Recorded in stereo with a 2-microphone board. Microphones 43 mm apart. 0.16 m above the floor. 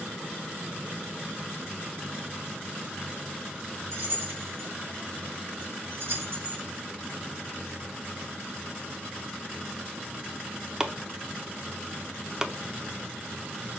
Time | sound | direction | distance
3.9 | keys jangling | 60° right (ahead or behind) | 3 m
10.8 | chopping | 10° right (ahead or behind) | 0.6 m